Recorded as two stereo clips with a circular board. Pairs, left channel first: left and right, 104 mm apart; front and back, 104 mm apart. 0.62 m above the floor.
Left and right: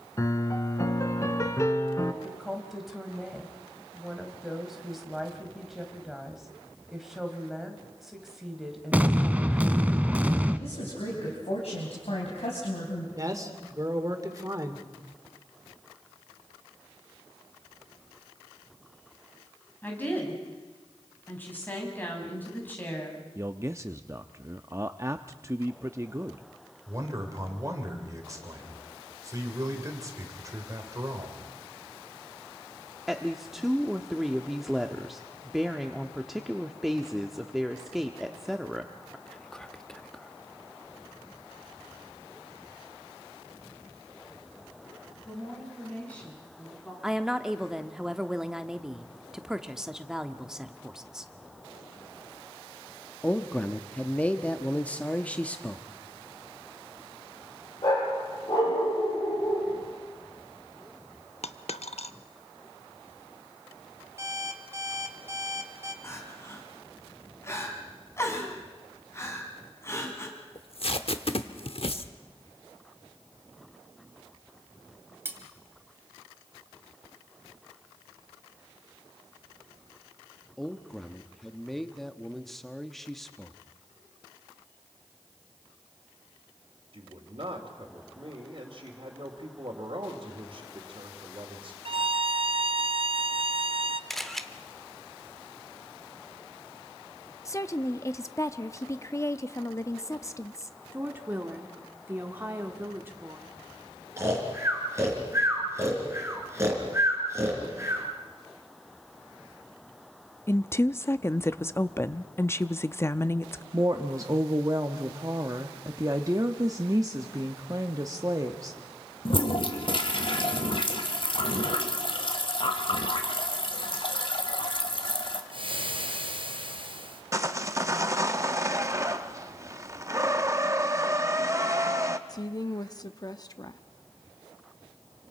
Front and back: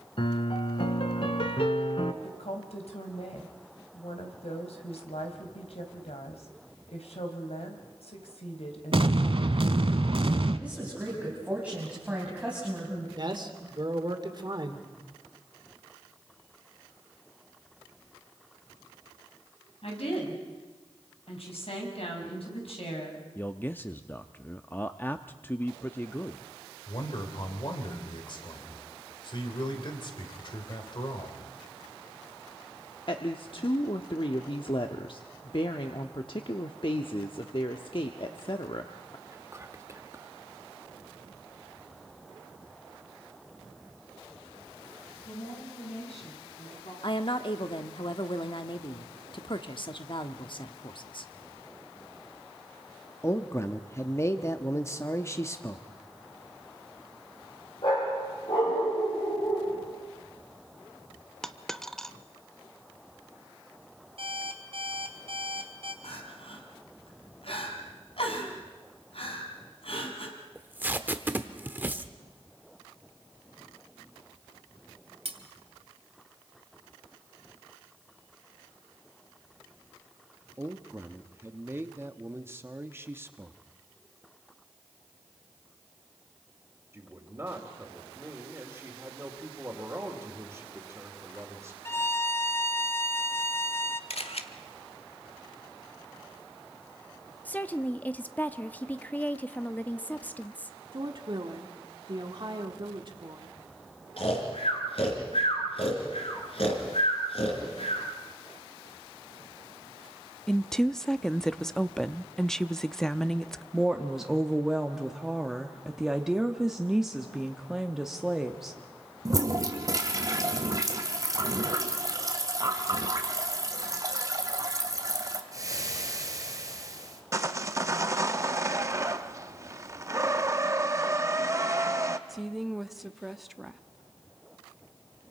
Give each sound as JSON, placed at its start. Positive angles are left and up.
{"t": 0.2, "sound": "a piano", "azimuth_deg": 30, "distance_m": 1.3}
{"t": 2.2, "sound": "a woman speaking", "azimuth_deg": 0, "distance_m": 3.0}
{"t": 8.9, "sound": "an explosion", "azimuth_deg": -165, "distance_m": 0.9}
{"t": 10.6, "sound": "a woman speaking", "azimuth_deg": 105, "distance_m": 3.5}
{"t": 13.2, "sound": "a man speaking", "azimuth_deg": -140, "distance_m": 2.5}
{"t": 19.8, "sound": "a woman speaking", "azimuth_deg": 20, "distance_m": 5.5}
{"t": 23.4, "sound": "a man speaking", "azimuth_deg": -55, "distance_m": 0.7}
{"t": 26.9, "sound": "a man speaking", "azimuth_deg": -35, "distance_m": 3.0}
{"t": 33.1, "sound": "a woman speaking", "azimuth_deg": -5, "distance_m": 1.0}
{"t": 39.3, "sound": "whispering", "azimuth_deg": 165, "distance_m": 0.9}
{"t": 45.2, "sound": "a woman speaking", "azimuth_deg": 15, "distance_m": 8.0}
{"t": 47.0, "sound": "a woman speaking", "azimuth_deg": -5, "distance_m": 1.1}
{"t": 53.2, "sound": "a man speaking", "azimuth_deg": 25, "distance_m": 0.9}
{"t": 57.8, "sound": "a dog barking", "azimuth_deg": 40, "distance_m": 6.5}
{"t": 61.4, "sound": "a dropped coin", "azimuth_deg": 85, "distance_m": 0.7}
{"t": 64.2, "sound": "an alarm clock", "azimuth_deg": -155, "distance_m": 2.5}
{"t": 66.0, "sound": "crying", "azimuth_deg": 25, "distance_m": 3.0}
{"t": 70.5, "sound": "tape being pulled", "azimuth_deg": 110, "distance_m": 1.0}
{"t": 75.2, "sound": "cutlery clinking", "azimuth_deg": -160, "distance_m": 2.0}
{"t": 80.6, "sound": "a man speaking", "azimuth_deg": 175, "distance_m": 1.1}
{"t": 86.9, "sound": "a man speaking", "azimuth_deg": -115, "distance_m": 2.5}
{"t": 91.8, "sound": "a violin", "azimuth_deg": -65, "distance_m": 0.5}
{"t": 94.1, "sound": "a camera shutter", "azimuth_deg": 5, "distance_m": 1.1}
{"t": 97.5, "sound": "a woman speaking", "azimuth_deg": 60, "distance_m": 0.8}
{"t": 100.9, "sound": "a woman speaking", "azimuth_deg": -155, "distance_m": 1.5}
{"t": 104.2, "sound": "snoring", "azimuth_deg": -25, "distance_m": 3.5}
{"t": 110.5, "sound": "a woman speaking", "azimuth_deg": 80, "distance_m": 0.5}
{"t": 113.7, "sound": "a woman speaking", "azimuth_deg": -95, "distance_m": 0.9}
{"t": 119.2, "sound": "a toilet flushing", "azimuth_deg": 125, "distance_m": 1.9}
{"t": 125.5, "sound": "frying", "azimuth_deg": -125, "distance_m": 2.5}
{"t": 127.3, "sound": "sawing", "azimuth_deg": -135, "distance_m": 0.7}
{"t": 132.3, "sound": "a woman speaking", "azimuth_deg": 90, "distance_m": 0.8}